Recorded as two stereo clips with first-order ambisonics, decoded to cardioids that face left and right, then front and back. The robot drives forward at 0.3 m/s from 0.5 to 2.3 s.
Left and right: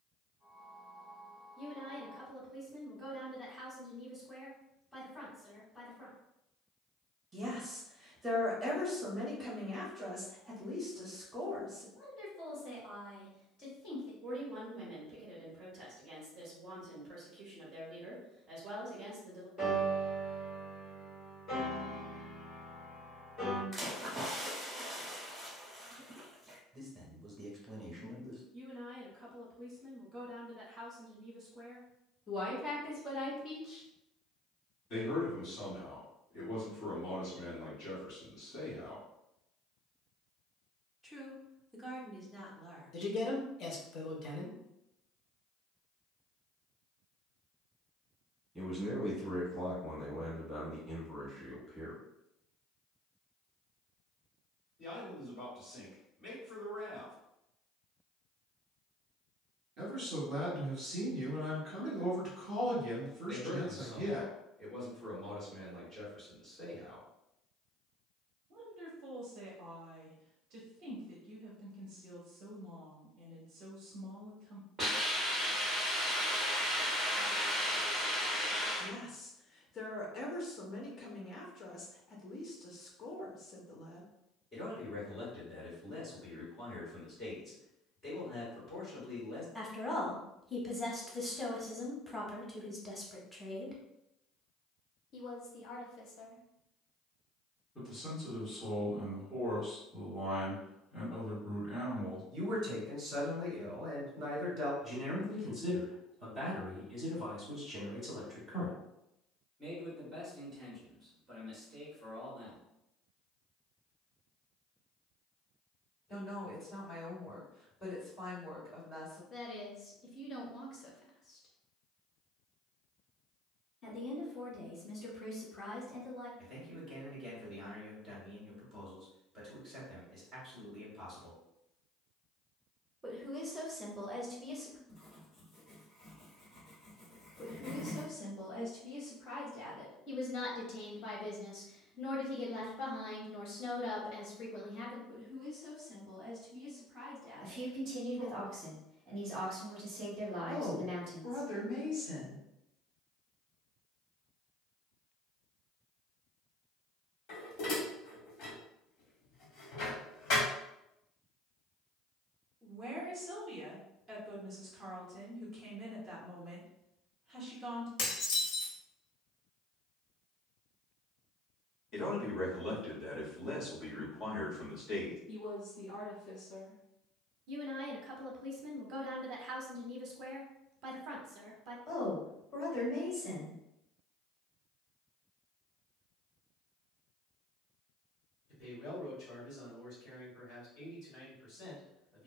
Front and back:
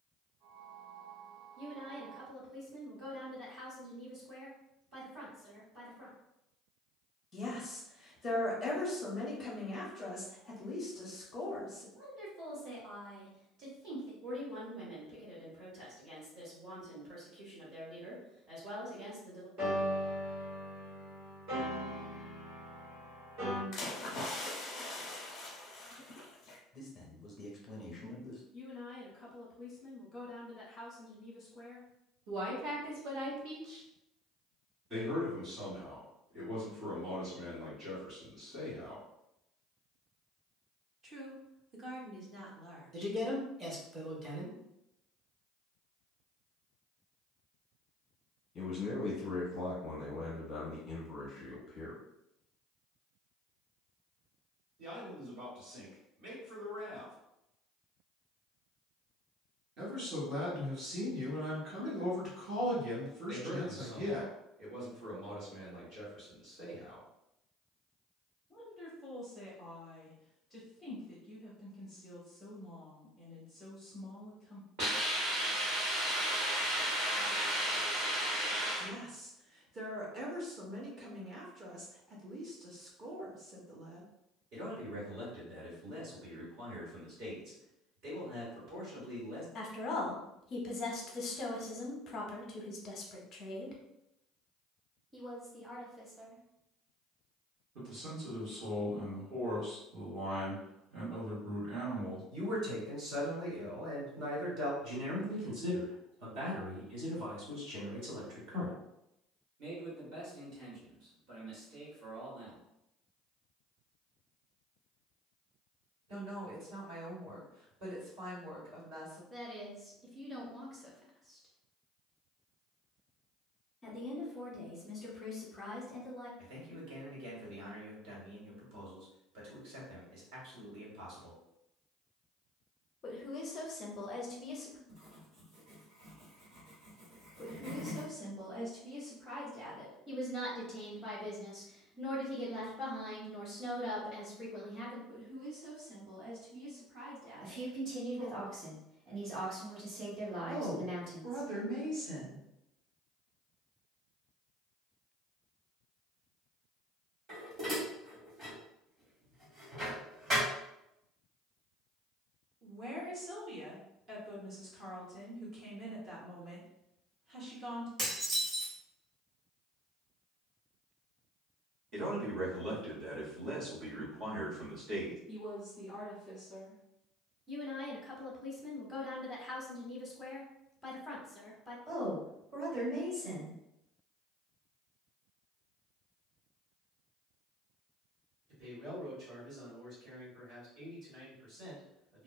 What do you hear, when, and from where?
1.6 s a woman speaking: 175° left, 1.4 m; by 6.2 s straight behind, 1.6 m
7.3 s a woman speaking: 60° right, 0.8 m
11.9 s a woman speaking: 150° left, 1.4 m
14.2 s a woman speaking: 140° right, 0.9 m
19.6 s a piano: 160° left, 1.6 m
23.7 s a splash: 25° right, 0.8 m
26.7 s a man speaking: 40° right, 0.6 m
28.5 s a woman speaking: 65° right, 0.8 m
32.3 s a woman speaking: 160° left, 0.9 m
34.9 s a man speaking: 115° left, 1.3 m
41.0 s a woman speaking: 175° right, 0.6 m
42.9 s a man speaking: 120° left, 0.6 m
48.5 s a man speaking: 20° right, 1.0 m
54.8 s a man speaking: 165° left, 1.6 m
59.8 s a man speaking: 130° right, 1.6 m
63.3 s a man speaking: straight behind, 1.3 m
68.5 s a woman speaking: 90° right, 0.6 m
74.8 s a hiss: 160° right, 1.3 m
78.8 s a woman speaking: 135° left, 0.6 m
84.5 s a man speaking: 155° left, 1.6 m
89.5 s a woman speaking: 10° left, 0.5 m
95.1 s a woman speaking: 95° left, 0.6 m
97.8 s a man speaking: 175° right, 1.2 m
102.3 s a man speaking: 130° right, 1.3 m
104.8 s a man speaking: 175° right, 1.4 m
109.6 s a man speaking: 160° right, 1.2 m
116.1 s a woman speaking: 160° left, 1.8 m
119.3 s a woman speaking: 105° left, 0.5 m
123.8 s a woman speaking: 70° left, 0.9 m
126.4 s a man speaking: 165° right, 1.3 m
133.0 s a woman speaking: 25° right, 0.5 m
134.9 s writing: 170° left, 1.5 m
137.4 s a woman speaking: 110° left, 0.7 m
140.1 s a woman speaking: 105° left, 0.7 m
145.1 s a woman speaking: straight behind, 1.6 m
147.4 s a woman speaking: 145° right, 0.9 m
150.5 s a woman speaking: 140° left, 1.6 m
157.3 s dishes clattering: 120° left, 1.1 m
162.6 s a woman speaking: 160° right, 0.7 m
168.0 s dishes clattering: 110° left, 0.9 m
171.9 s a man speaking: 140° left, 1.2 m
175.3 s a woman speaking: 80° left, 0.9 m
177.5 s a woman speaking: 85° right, 0.6 m
181.9 s a woman speaking: 140° left, 1.5 m
188.5 s a man speaking: 140° left, 1.6 m